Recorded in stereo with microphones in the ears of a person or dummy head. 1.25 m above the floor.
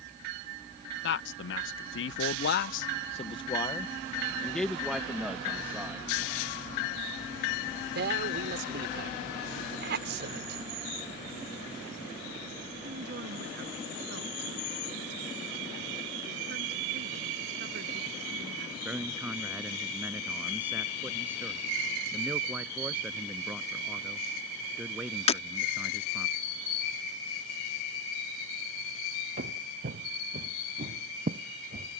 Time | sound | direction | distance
1.0 | a man speaking | 55° left (ahead or behind) | ?
8.0 | a man speaking | 65° right (ahead or behind) | ?
12.8 | a woman speaking | 65° right (ahead or behind) | ?
18.9 | a man speaking | 10° right (ahead or behind) | ?
25.3 | breaking glass | 30° left (ahead or behind) | ?
29.4 | footsteps | 55° right (ahead or behind) | ?